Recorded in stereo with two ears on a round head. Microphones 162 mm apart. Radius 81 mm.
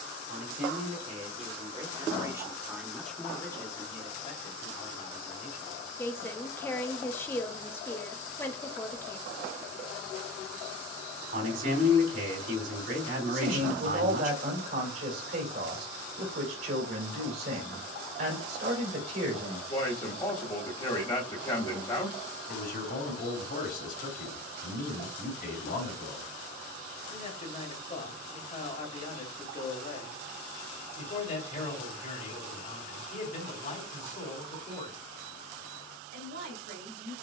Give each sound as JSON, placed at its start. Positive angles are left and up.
{"t": 0.3, "sound": "a man speaking", "side_deg": -50, "distance_m": 1.9}
{"t": 6.0, "sound": "a woman speaking", "side_deg": 15, "distance_m": 0.7}
{"t": 11.3, "sound": "a man speaking", "side_deg": -75, "distance_m": 2.5}
{"t": 13.3, "sound": "a man speaking", "side_deg": -60, "distance_m": 2.0}
{"t": 19.7, "sound": "a man speaking", "side_deg": 35, "distance_m": 1.2}
{"t": 22.5, "sound": "a man speaking", "side_deg": 55, "distance_m": 3.0}
{"t": 27.1, "sound": "a man speaking", "side_deg": 40, "distance_m": 1.4}
{"t": 31.0, "sound": "a man speaking", "side_deg": 45, "distance_m": 2.5}
{"t": 36.1, "sound": "a woman speaking", "side_deg": -60, "distance_m": 1.8}